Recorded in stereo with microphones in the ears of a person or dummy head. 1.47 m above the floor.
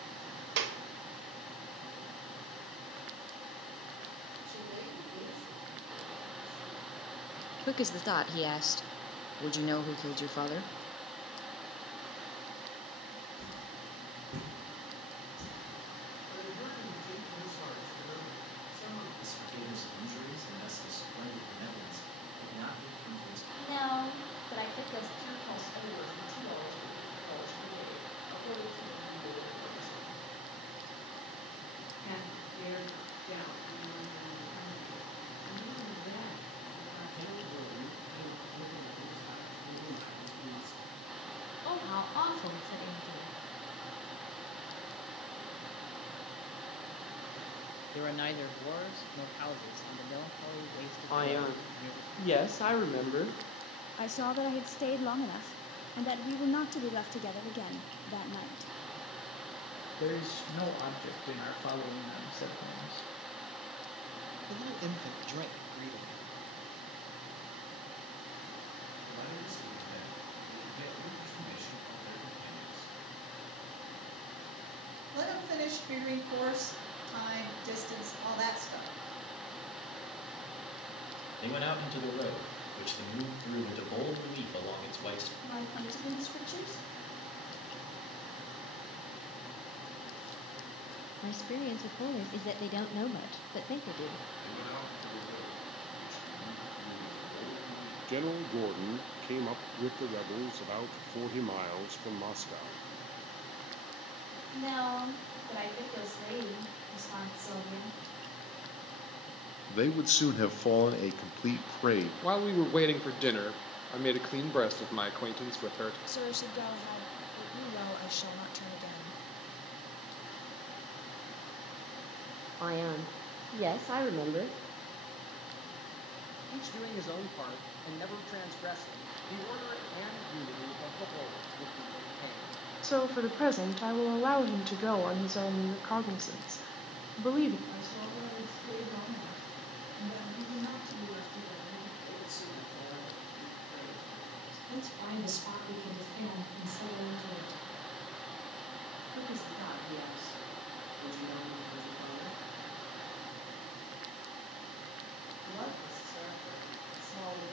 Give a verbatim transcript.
Quick as the thought, he asked, "Would you know who killed your father?" No, but I picked those two plus over for two dollars for the college brigade, according to the Google report. And they're down beyond the economy. And not only that, oh, how awful, said Imogen. There are neither wharves nor houses on the melancholy wasted I, uh, yes, I remember. I saw that I had stayed long enough, and that we were not to be left together again that night. There is no object in our following them, said Holmes. The little infant drank greedily. Why don't we speak to them and get more information of their companions? Let them finish figuring course, time, distance, all that stuff. They went out into the road, which the moon threw into bold relief along its white... Am I printed in these pictures? My experience with boys is that they don't know much, but think they do. They went out into the road, which the moon threw into bold relief. General Gordon came up with the rebels about forty miles from Moscow. No, but I think they'll slay you, responded Sylvia. They would soon have fallen a complete prey. While we were waiting for dinner, I made a clean breast of my acquaintance Whippert. Sir, said Galahad, it be well I shall not turn again. Ion. Yes, I remember. Each doing his own part and never transgressing, the order and unity of the whole would be maintained. So for the present, I will allow him to go on his own recognizance, believing I saw that I had stayed long enough, and that we were not to be left together. It would seem like horrible to be afraid. Let's find a spot we can defend and settle into it. Quick as the thought, he asked, "Would you know who killed your father?" Blood was terrible. Small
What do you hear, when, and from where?
0.6 s a clap: 65° right (ahead or behind), 1.5 m
4.5 s a woman speaking: 30° right (ahead or behind), 6.5 m
7.7 s a woman speaking: 25° left (ahead or behind), 0.6 m
13.4 s a whoosh: 45° right (ahead or behind), 2.5 m
16.3 s a man speaking: 35° left (ahead or behind), 7 m
19.2 s a man speaking: 60° right (ahead or behind), 5.5 m
23.6 s a woman speaking: 20° left (ahead or behind), 1.8 m
25.2 s a woman speaking: 55° left (ahead or behind), 4 m
32.0 s a woman speaking: 35° left (ahead or behind), 5 m
37.1 s a man speaking: 45° right (ahead or behind), 8 m
41.6 s a woman speaking: 65° left (ahead or behind), 1.4 m
47.9 s a man speaking: 50° left (ahead or behind), 0.6 m
51.1 s a man speaking: 35° left (ahead or behind), 0.9 m
54.0 s a woman speaking: 30° left (ahead or behind), 0.5 m
60.0 s a man speaking: 60° left (ahead or behind), 1.2 m
64.5 s a man speaking: 40° right (ahead or behind), 0.9 m
69.0 s a man speaking: 60° right (ahead or behind), 8 m
75.1 s a woman speaking: 60° right (ahead or behind), 2.5 m
81.4 s a man speaking: 35° left (ahead or behind), 3 m
85.4 s a woman speaking: 40° left (ahead or behind), 3 m
91.2 s a woman speaking: 45° left (ahead or behind), 0.7 m
94.4 s a man speaking: 60° left (ahead or behind), 3.5 m
98.1 s a man speaking: 25° right (ahead or behind), 0.5 m
104.5 s a woman speaking: 20° right (ahead or behind), 5.5 m
109.7 s a man speaking: 35° left (ahead or behind), 0.6 m
112.2 s a man speaking: 10° left (ahead or behind), 0.9 m
116.1 s a woman speaking: 60° left (ahead or behind), 1.0 m
122.6 s a man speaking: 20° right (ahead or behind), 0.6 m
126.5 s a man speaking: 25° left (ahead or behind), 1.7 m
132.8 s a woman speaking: centre (ahead or behind), 0.9 m
137.7 s a woman speaking: 45° right (ahead or behind), 7 m
142.0 s a man speaking: 55° left (ahead or behind), 5 m
144.7 s a woman speaking: 65° right (ahead or behind), 6 m
149.2 s a woman speaking: 70° right (ahead or behind), 1.8 m
155.5 s a woman speaking: 10° right (ahead or behind), 3 m